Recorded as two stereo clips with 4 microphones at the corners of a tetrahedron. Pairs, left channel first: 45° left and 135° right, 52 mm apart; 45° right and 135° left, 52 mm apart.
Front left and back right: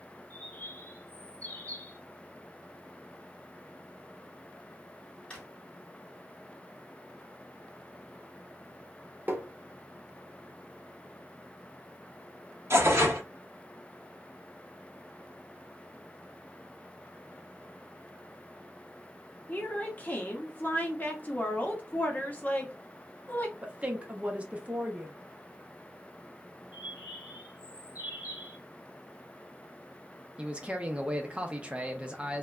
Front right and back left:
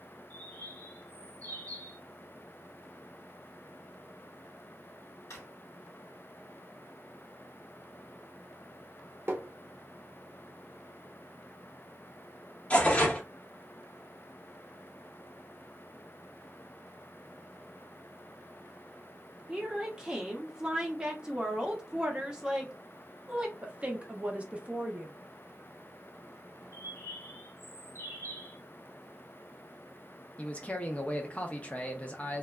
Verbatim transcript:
Here I came, flying back to our old quarters like, like, but think of what is before you. He was carrying away the coffee tray, and his eyes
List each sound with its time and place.
0.3 s a bird: straight ahead, 1.7 m
5.3 s a drawer: 25° right, 1.1 m
9.3 s tapping: 175° left, 0.6 m
12.7 s tearing paper: 110° right, 0.7 m
19.5 s a woman speaking: 70° left, 0.8 m
23.6 s a woman speaking: straight behind, 0.6 m
26.7 s a bird: 70° right, 1.4 m
30.4 s a man speaking: 80° right, 0.5 m